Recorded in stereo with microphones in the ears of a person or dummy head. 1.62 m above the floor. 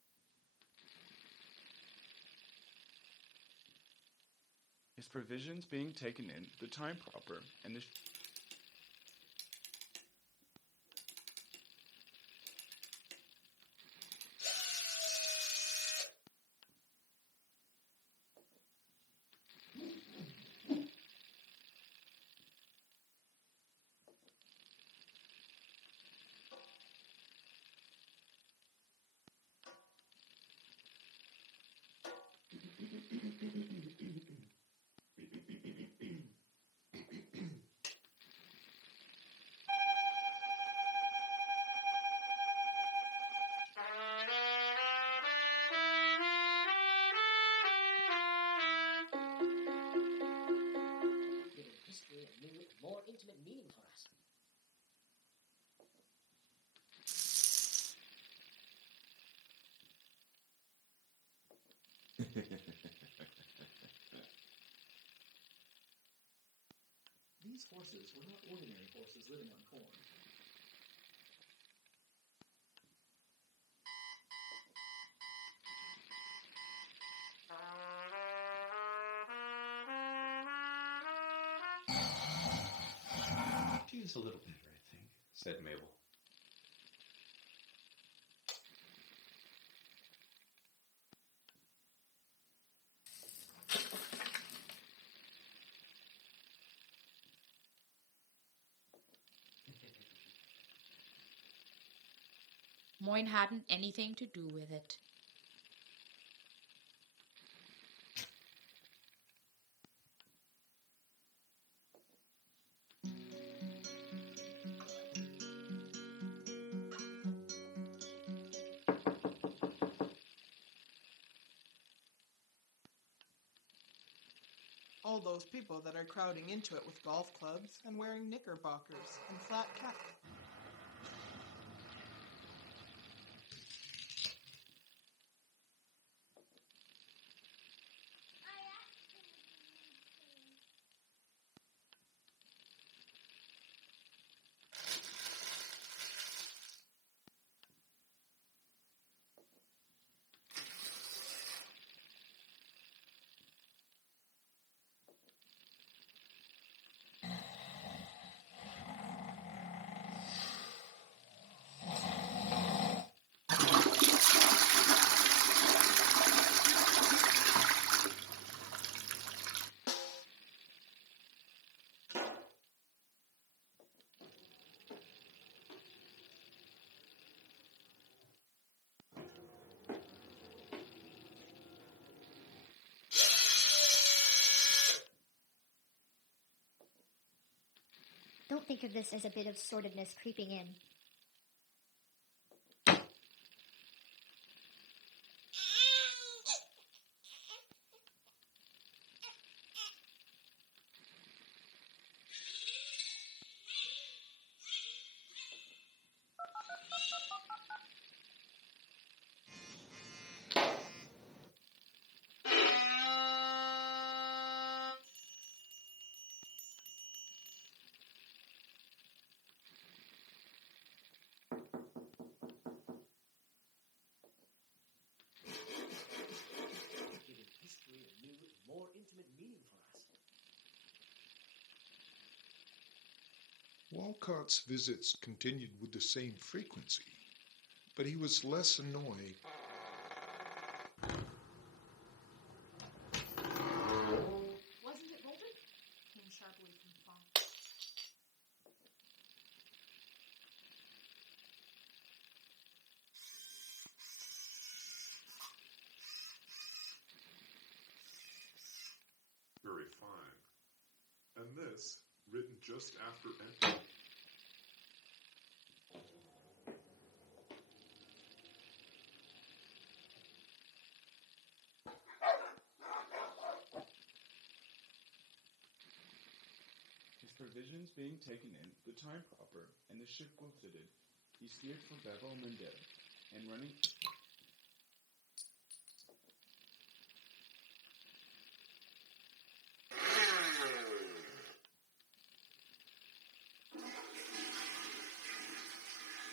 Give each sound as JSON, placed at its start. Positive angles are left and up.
{"t": 5.0, "sound": "a man speaking", "side_deg": 0, "distance_m": 0.5}
{"t": 8.0, "sound": "a camera shutter", "side_deg": -35, "distance_m": 1.9}
{"t": 14.4, "sound": "a drill", "side_deg": 45, "distance_m": 5.0}
{"t": 19.8, "sound": "a whoosh", "side_deg": 25, "distance_m": 3.0}
{"t": 26.5, "sound": "a cupboard door", "side_deg": 75, "distance_m": 4.5}
{"t": 32.5, "sound": "a cough", "side_deg": -75, "distance_m": 1.4}
{"t": 37.8, "sound": "a clap", "side_deg": 80, "distance_m": 4.0}
{"t": 39.7, "sound": "a violin", "side_deg": -15, "distance_m": 0.8}
{"t": 43.8, "sound": "a trumpet", "side_deg": 60, "distance_m": 4.0}
{"t": 49.1, "sound": "a piano", "side_deg": -30, "distance_m": 1.2}
{"t": 51.6, "sound": "a man speaking", "side_deg": 30, "distance_m": 2.0}
{"t": 57.1, "sound": "a rattle", "side_deg": -70, "distance_m": 0.6}
{"t": 62.2, "sound": "laughter", "side_deg": -70, "distance_m": 0.9}
{"t": 67.4, "sound": "a man speaking", "side_deg": -45, "distance_m": 3.0}
{"t": 73.8, "sound": "an alarm clock", "side_deg": -50, "distance_m": 1.7}
{"t": 77.5, "sound": "a trumpet", "side_deg": 45, "distance_m": 1.1}
{"t": 81.9, "sound": "snoring", "side_deg": 80, "distance_m": 5.0}
{"t": 83.9, "sound": "a man speaking", "side_deg": 45, "distance_m": 1.5}
{"t": 88.5, "sound": "breaking glass", "side_deg": 75, "distance_m": 4.0}
{"t": 93.1, "sound": "an explosion", "side_deg": 45, "distance_m": 1.1}
{"t": 99.7, "sound": "laughter", "side_deg": 70, "distance_m": 5.0}
{"t": 103.0, "sound": "a woman speaking", "side_deg": -65, "distance_m": 0.8}
{"t": 108.2, "sound": "tearing paper", "side_deg": 45, "distance_m": 0.8}
{"t": 113.0, "sound": "a guitar", "side_deg": -80, "distance_m": 2.0}
{"t": 118.9, "sound": "knocking", "side_deg": 35, "distance_m": 0.5}
{"t": 125.0, "sound": "a woman speaking", "side_deg": 85, "distance_m": 0.9}
{"t": 128.9, "sound": "a squeak", "side_deg": -50, "distance_m": 2.0}
{"t": 130.2, "sound": "an explosion", "side_deg": -70, "distance_m": 3.0}
{"t": 133.5, "sound": "scissors", "side_deg": 60, "distance_m": 3.5}
{"t": 138.4, "sound": "a child speaking", "side_deg": 40, "distance_m": 1.0}
{"t": 144.7, "sound": "crumpling", "side_deg": -60, "distance_m": 3.0}
{"t": 150.5, "sound": "tearing paper", "side_deg": -55, "distance_m": 2.0}
{"t": 157.2, "sound": "snoring", "side_deg": 35, "distance_m": 0.7}
{"t": 163.5, "sound": "a toilet flushing", "side_deg": -70, "distance_m": 0.6}
{"t": 169.9, "sound": "a snare drum", "side_deg": 75, "distance_m": 0.9}
{"t": 172.1, "sound": "a pop", "side_deg": -15, "distance_m": 3.5}
{"t": 174.2, "sound": "footsteps", "side_deg": 60, "distance_m": 4.5}
{"t": 179.1, "sound": "footsteps", "side_deg": -25, "distance_m": 2.5}
{"t": 183.1, "sound": "a drill", "side_deg": 40, "distance_m": 5.5}
{"t": 188.5, "sound": "a woman speaking", "side_deg": 30, "distance_m": 0.6}
{"t": 192.9, "sound": "a door slam", "side_deg": 30, "distance_m": 0.6}
{"t": 195.5, "sound": "a baby crying", "side_deg": -35, "distance_m": 1.4}
{"t": 202.3, "sound": "a bird", "side_deg": 35, "distance_m": 1.3}
{"t": 206.4, "sound": "a phone buzzing", "side_deg": 0, "distance_m": 0.9}
{"t": 210.5, "sound": "a pop", "side_deg": -5, "distance_m": 0.7}
{"t": 212.4, "sound": "a violin", "side_deg": 75, "distance_m": 4.0}
{"t": 215.0, "sound": "a bell", "side_deg": -35, "distance_m": 1.1}
{"t": 221.5, "sound": "knocking", "side_deg": -45, "distance_m": 1.8}
{"t": 225.4, "sound": "sawing", "side_deg": 45, "distance_m": 5.5}
{"t": 227.3, "sound": "a man speaking", "side_deg": -45, "distance_m": 1.8}
{"t": 233.9, "sound": "a man speaking", "side_deg": 55, "distance_m": 1.0}
{"t": 239.4, "sound": "a squeak", "side_deg": 5, "distance_m": 1.4}
{"t": 241.0, "sound": "a door slam", "side_deg": 70, "distance_m": 2.0}
{"t": 244.8, "sound": "a woman speaking", "side_deg": 75, "distance_m": 1.3}
{"t": 247.3, "sound": "breaking glass", "side_deg": -25, "distance_m": 0.9}
{"t": 253.1, "sound": "a camera shutter", "side_deg": -20, "distance_m": 3.5}
{"t": 259.6, "sound": "a man speaking", "side_deg": -55, "distance_m": 2.5}
{"t": 263.6, "sound": "a door slam", "side_deg": -5, "distance_m": 3.5}
{"t": 265.9, "sound": "footsteps", "side_deg": 0, "distance_m": 2.5}
{"t": 271.9, "sound": "a dog barking", "side_deg": 35, "distance_m": 1.6}
{"t": 273.7, "sound": "a whoosh", "side_deg": 15, "distance_m": 0.5}
{"t": 277.2, "sound": "a man speaking", "side_deg": -35, "distance_m": 1.4}
{"t": 283.8, "sound": "dripping", "side_deg": -30, "distance_m": 0.8}
{"t": 285.4, "sound": "a clink", "side_deg": 40, "distance_m": 2.0}
{"t": 289.9, "sound": "a blender", "side_deg": -55, "distance_m": 1.9}
{"t": 293.7, "sound": "a toilet flushing", "side_deg": -50, "distance_m": 1.5}